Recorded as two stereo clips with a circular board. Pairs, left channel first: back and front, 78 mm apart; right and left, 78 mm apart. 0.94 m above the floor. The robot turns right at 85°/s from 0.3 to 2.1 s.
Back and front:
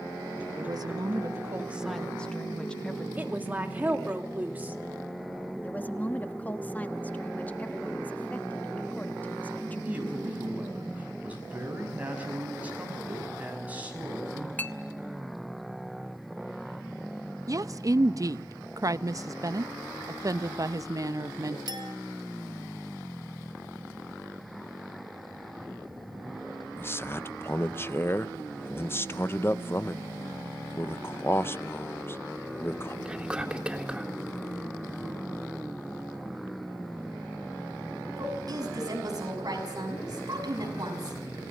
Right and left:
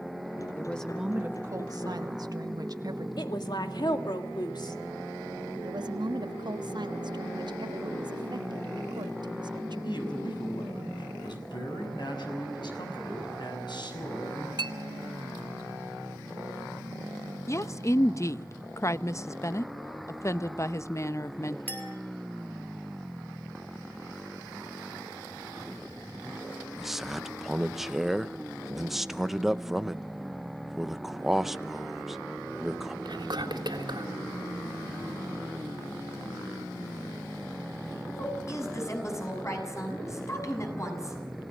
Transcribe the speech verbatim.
There was a moment of cold silence during which everything... It was like hell broke loose. There was a moment of cold silence during which everyone was affected according to his attribute. You was very naturally accompanied and slow. Yes, indeed, cried Missus Bennet, offended by his manner of mention. He sat upon a chair and then started up from it for the crossbars. The Caddy Crockett, Caddy Crockett. Who is this imbecile? Cried son. Stop him at once.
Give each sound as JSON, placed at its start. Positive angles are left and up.
{"t": 0.6, "sound": "a woman speaking", "azimuth_deg": -30, "distance_m": 1.4}
{"t": 3.2, "sound": "a woman speaking", "azimuth_deg": -70, "distance_m": 2.0}
{"t": 5.6, "sound": "a woman speaking", "azimuth_deg": 110, "distance_m": 1.1}
{"t": 9.8, "sound": "a man speaking", "azimuth_deg": -70, "distance_m": 5.5}
{"t": 14.6, "sound": "a clink", "azimuth_deg": 110, "distance_m": 0.9}
{"t": 17.5, "sound": "a woman speaking", "azimuth_deg": -40, "distance_m": 0.5}
{"t": 21.7, "sound": "a clink", "azimuth_deg": -25, "distance_m": 2.0}
{"t": 26.8, "sound": "a man speaking", "azimuth_deg": 175, "distance_m": 0.7}
{"t": 33.0, "sound": "whispering", "azimuth_deg": 75, "distance_m": 3.0}
{"t": 38.2, "sound": "a woman speaking", "azimuth_deg": -40, "distance_m": 6.5}